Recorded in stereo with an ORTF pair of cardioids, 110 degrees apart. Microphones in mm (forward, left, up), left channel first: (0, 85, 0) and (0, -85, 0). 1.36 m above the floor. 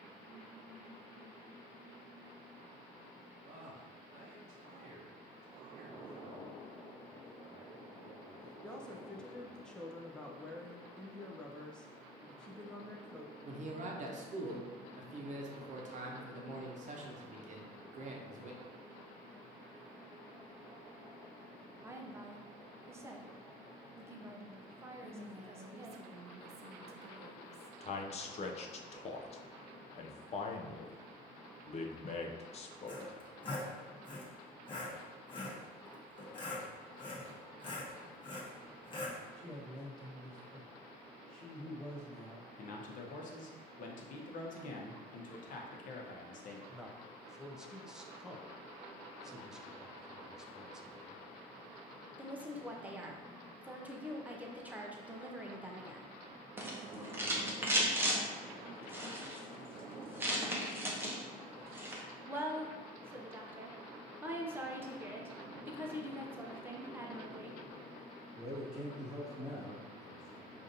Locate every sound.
3.4 s a man speaking: 45° right, 0.8 m
8.6 s a woman speaking: 5° left, 0.5 m
13.4 s a man speaking: 45° right, 0.9 m
21.8 s a woman speaking: 15° right, 0.6 m
25.0 s a woman speaking: 40° right, 0.6 m
27.8 s a man speaking: 40° left, 0.6 m
32.9 s sawing: 30° left, 1.1 m
39.4 s a man speaking: 5° left, 1.3 m
42.6 s a man speaking: 50° left, 0.9 m
46.7 s a man speaking: 5° right, 0.6 m
52.2 s a woman speaking: 10° right, 0.5 m
56.6 s a rattle: 15° right, 0.8 m
62.3 s a woman speaking: 15° right, 0.7 m
68.3 s a man speaking: 5° right, 1.8 m